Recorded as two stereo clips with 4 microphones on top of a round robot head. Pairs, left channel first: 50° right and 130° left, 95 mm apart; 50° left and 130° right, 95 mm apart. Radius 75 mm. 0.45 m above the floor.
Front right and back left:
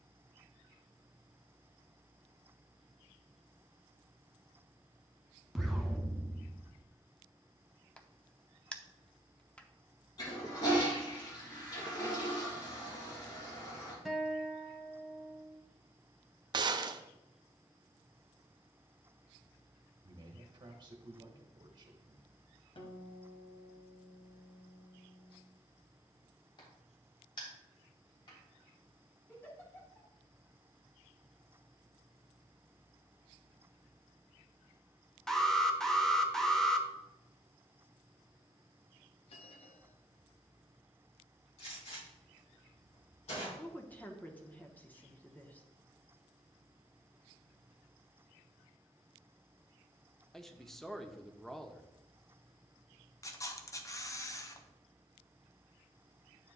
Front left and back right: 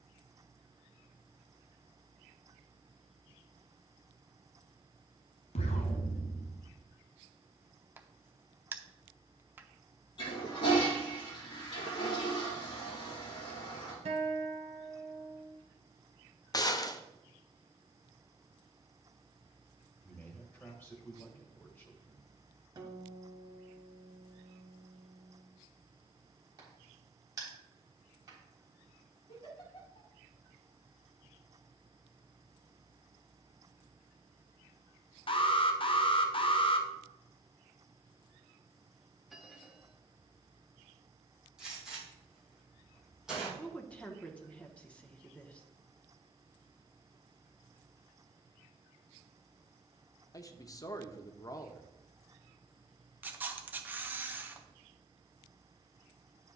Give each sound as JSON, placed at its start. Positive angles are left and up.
{"t": 5.5, "sound": "an explosion", "azimuth_deg": 40, "distance_m": 1.0}
{"t": 8.0, "sound": "a crack", "azimuth_deg": -110, "distance_m": 0.8}
{"t": 10.2, "sound": "a toilet flushing", "azimuth_deg": 5, "distance_m": 2.5}
{"t": 14.1, "sound": "a guitar", "azimuth_deg": -135, "distance_m": 1.4}
{"t": 16.5, "sound": "a gunshot", "azimuth_deg": 95, "distance_m": 0.6}
{"t": 20.0, "sound": "a man speaking", "azimuth_deg": 120, "distance_m": 1.4}
{"t": 22.8, "sound": "a guitar", "azimuth_deg": -80, "distance_m": 1.4}
{"t": 26.6, "sound": "a crack", "azimuth_deg": -80, "distance_m": 3.5}
{"t": 29.3, "sound": "a giggle", "azimuth_deg": 20, "distance_m": 2.5}
{"t": 35.3, "sound": "an alarm", "azimuth_deg": 35, "distance_m": 0.9}
{"t": 39.3, "sound": "a bell", "azimuth_deg": -45, "distance_m": 1.2}
{"t": 41.6, "sound": "a gunshot", "azimuth_deg": -50, "distance_m": 4.5}
{"t": 43.6, "sound": "a woman speaking", "azimuth_deg": -5, "distance_m": 1.1}
{"t": 50.3, "sound": "a man speaking", "azimuth_deg": 35, "distance_m": 0.8}
{"t": 53.2, "sound": "a camera shutter", "azimuth_deg": -75, "distance_m": 0.9}